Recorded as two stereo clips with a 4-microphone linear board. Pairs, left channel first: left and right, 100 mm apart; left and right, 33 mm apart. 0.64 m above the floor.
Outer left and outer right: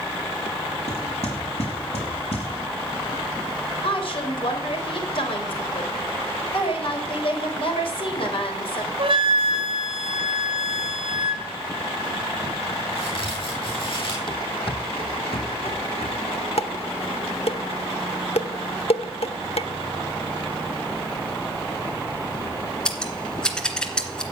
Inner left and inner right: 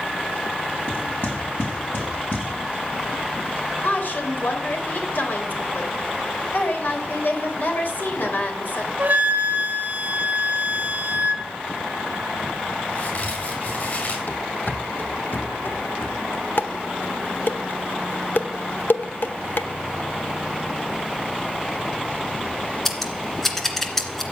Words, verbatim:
I shouldn't wonder if he died today. Very likely they have never seen a man so.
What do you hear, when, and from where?
0.9 s knocking: 70° left (ahead or behind), 4.5 m
3.8 s a woman speaking: 55° left (ahead or behind), 3.5 m
9.0 s a flute: 60° right (ahead or behind), 2 m
12.9 s a crack: 55° left (ahead or behind), 8 m
14.3 s running footsteps: 55° left (ahead or behind), 1.4 m; by 16.4 s 75° left (ahead or behind), 2.5 m
16.6 s dishes clattering: 65° left (ahead or behind), 1.0 m
22.9 s scissors: 5° left (ahead or behind), 1.9 m